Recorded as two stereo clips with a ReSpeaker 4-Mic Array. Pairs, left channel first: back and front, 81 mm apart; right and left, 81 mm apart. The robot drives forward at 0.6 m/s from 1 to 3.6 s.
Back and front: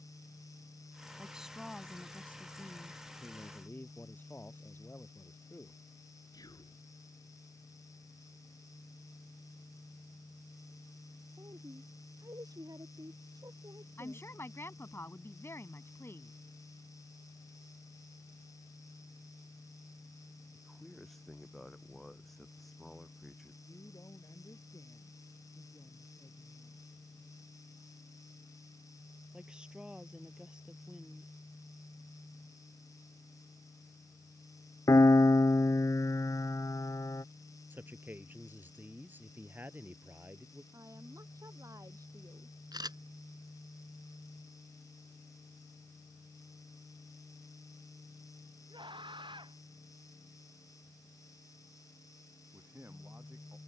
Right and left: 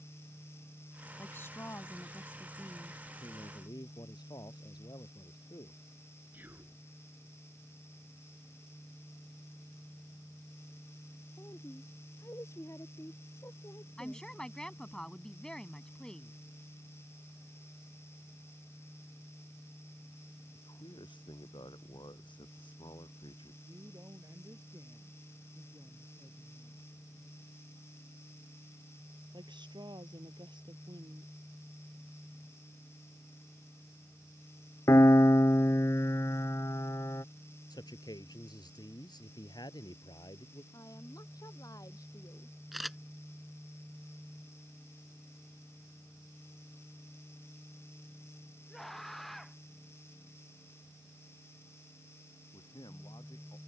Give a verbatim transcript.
like straws in the breast of bees. He may believe what is false as well as what is true. You. Andy, I wish we had a face just like this. I'm sure my grandpapa would be very much pleased. The queerest thing about it was that the smaller creatures... You don't understand, rejoined the Shaggy Man. Like straws in a gust of wind. Such occasions as these, if he had any pride, it would... I am much obliged to you. With him, logic...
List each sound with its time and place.
1.2 s a woman speaking: 65° right; by 3.0 s 150° right
3.2 s a man speaking: 115° right; by 5.8 s 120° right
6.3 s whispering: 150° left
11.4 s a woman speaking: 35° right
14.0 s a woman speaking: 165° right
20.5 s a man speaking: 95° right
23.6 s a woman speaking: 135° left
29.3 s a woman speaking: 75° left
34.9 s a piano: 140° right
37.7 s a man speaking: 65° right
40.7 s a woman speaking: 50° right
42.7 s a camera shutter: straight ahead
48.7 s a scream: 5° right
52.5 s a man speaking: 65° right